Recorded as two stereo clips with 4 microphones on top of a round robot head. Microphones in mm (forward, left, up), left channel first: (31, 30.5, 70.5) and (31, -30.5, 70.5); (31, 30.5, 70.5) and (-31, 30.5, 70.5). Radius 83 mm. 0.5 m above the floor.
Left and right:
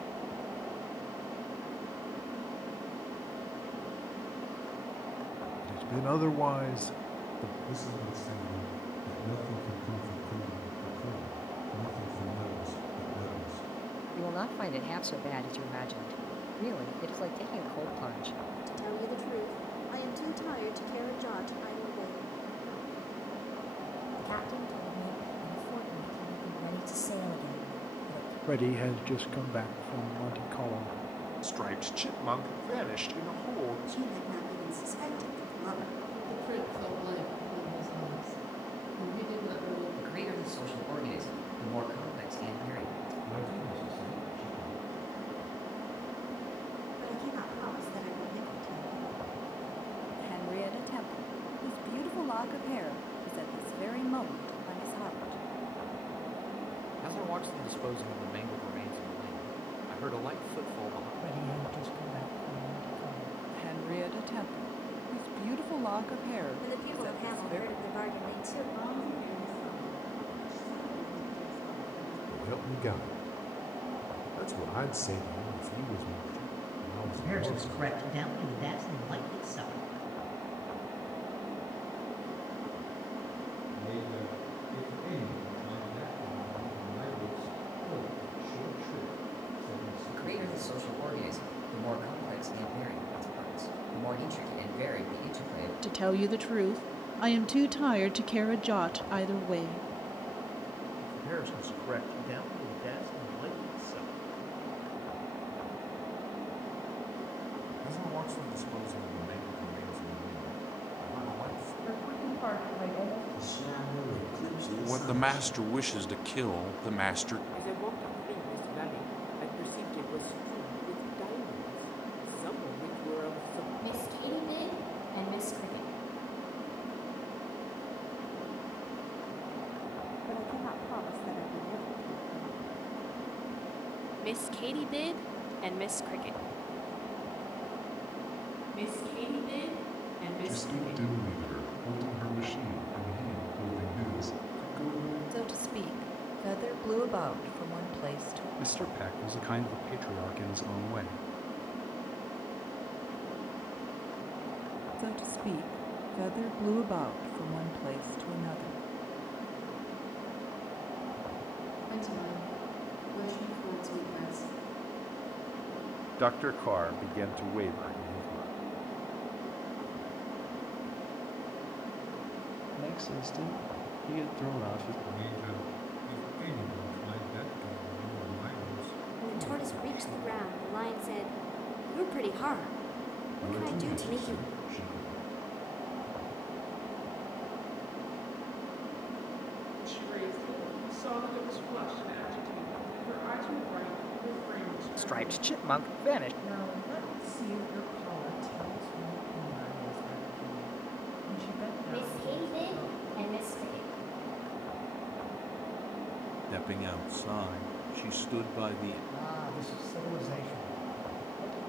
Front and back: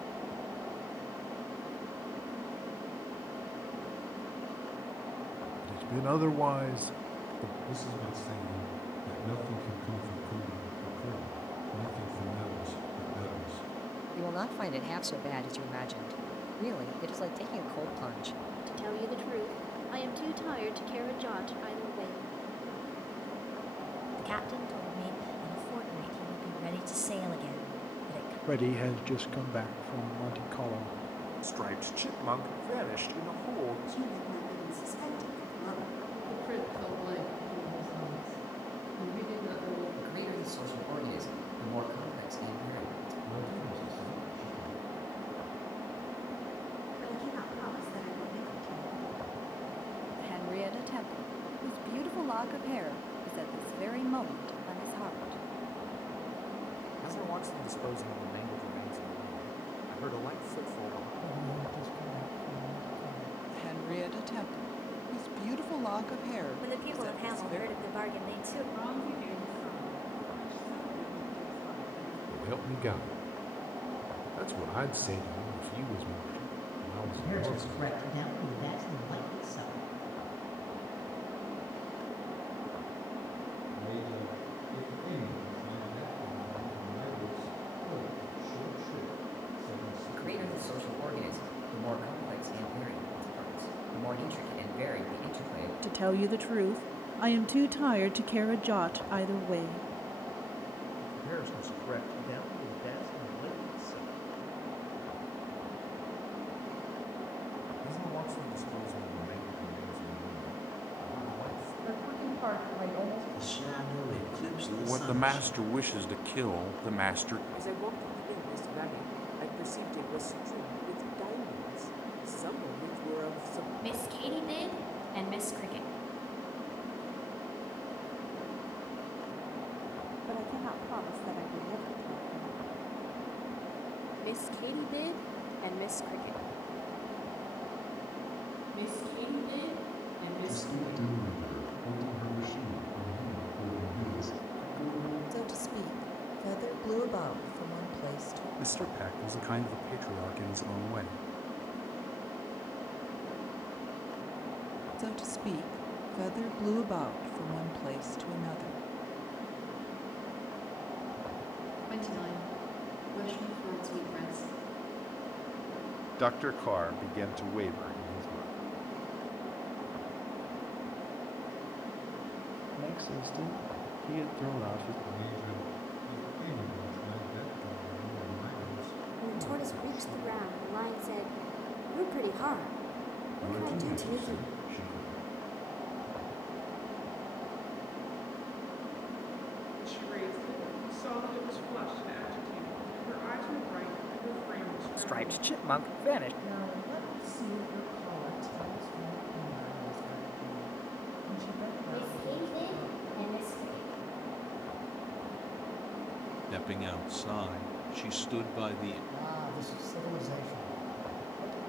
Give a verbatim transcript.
It's been otherwise. This is not saying that nothing can come from Cody or Cody. Nothing from Meadows but Meadows. You will not find it half so bad as you imagined. Really, it is like taking a cold plunge. To tell you the truth, I am too tired to care a jot either way. The captain told me in a fortnight he would be ready to sail again. Freddy has just come back from Monte Carlo. Striped chipmunk vanished in a hole. Junior had been suspected of murder. The print felt blank between his eyes. And we did not know. The greater the social organism, the more complex the environment. But I cannot promise that I will live to you. Henrietta Temple, whose beautiful lock of hair is at this very moment on his heart. As I watched them disposing of the mangled remains in the lane, I heard a light footfall behind me. Just come back from Monte Carlo. Henrietta Temple, whose beautiful lock of hair. When the people of Hamel heard of the bargain they took, help me God. That's what I'd say to you if you was married. Yours is correct, Downey. That's enlightening so. The greater the social organism, the more complex and varied its parts, the more intricate and varied the interplay. To tell you the truth, I am too tired to care a jot either way. Comparison's correct. Down to the desk and enlightening so. As I watched them disposing of the mangled remains in the room, my life. The quicken part right almost. The shadow eclipsed the What sun. The master wishes to kill, the master. As I walked up the West Valley, I perceived it was strewn with diamonds. Some of which were of some. Miss Katydid and Miss Cricket. But I cannot promise that I will live with you. Miss Katydid and Miss Cricket. Miss Katydid and Miss Cricket. She stood dimly there, holding her machine and he holding his. So to speak, feather blew about from one place to another. Mister Peck was a kind of a patriarch in his own way. So to speak, feather blew about from one place to another. twenty-nine. Bushman Ford's wheatgrass. Doctor Carr began to waver in his mind. Next instant, he had thrown out his When the tortoise reached the ground, the lion said, "You're pretty hard. What can I do to make you?" Striped chipmunk vanished. Now, let me see if your caller tells me when I was at the when she bet Miss Katydid and Miss Cricket. Stepping outside, she stood by the. Ah, this is civilization.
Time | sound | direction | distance
5.6 | a man speaking | 135° left | 0.8 m
7.7 | a man speaking | 85° left | 5.5 m
14.2 | a man speaking | 80° left | 0.7 m
18.7 | a woman speaking | 110° left | 1.7 m
24.2 | a woman speaking | 95° left | 2.5 m
28.5 | a man speaking | 55° left | 0.9 m
31.4 | a man speaking | 160° right | 1.7 m
33.9 | a woman speaking | 50° right | 5.5 m
36.1 | a woman speaking | 110° right | 8 m
40.0 | a man speaking | 170° right | 4.5 m
43.2 | a man speaking | straight behind | 5 m
47.0 | a woman speaking | 80° right | 7.5 m
50.2 | a woman speaking | 125° left | 1.4 m
57.0 | a man speaking | 30° right | 2 m
61.2 | a man speaking | 10° right | 3.5 m
63.5 | a woman speaking | 75° right | 1.1 m
66.6 | a woman speaking | 125° left | 2.5 m
68.7 | a woman speaking | 75° left | 6 m
72.3 | a man speaking | 120° left | 2.5 m
77.0 | a man speaking | 35° right | 5 m
83.8 | a man speaking | 155° right | 7.5 m
90.1 | a man speaking | 125° right | 4.5 m
95.8 | a woman speaking | 160° right | 0.8 m
101.0 | a man speaking | 45° right | 2.5 m
107.8 | a man speaking | 50° right | 4 m
111.8 | a woman speaking | 145° left | 3.5 m
113.3 | a woman speaking | 85° left | 8 m
114.7 | a man speaking | 175° left | 0.9 m
117.5 | a woman speaking | 150° left | 2 m
123.8 | a woman speaking | 90° left | 5 m
130.3 | a woman speaking | 130° left | 1.1 m
134.2 | a woman speaking | 5° right | 1.0 m
138.7 | a woman speaking | 175° left | 7 m
140.4 | a man speaking | straight ahead | 4 m
145.3 | a woman speaking | 20° right | 2 m
148.6 | a man speaking | 150° right | 1.0 m
155.0 | a woman speaking | 100° right | 0.8 m
161.8 | a woman speaking | 75° left | 6 m
166.2 | a man speaking | 95° right | 1.0 m
172.8 | a man speaking | 145° left | 1.3 m
175.1 | a man speaking | 40° right | 7.5 m
179.2 | a woman speaking | 175° left | 2.0 m
183.4 | a man speaking | 125° right | 5 m
189.8 | a woman speaking | 90° right | 8 m
195.0 | a man speaking | 35° left | 0.8 m
196.4 | a woman speaking | 175° right | 3.5 m
201.9 | a woman speaking | 40° right | 4.5 m
206.5 | a man speaking | 100° right | 1.1 m
209.1 | a man speaking | 170° left | 4 m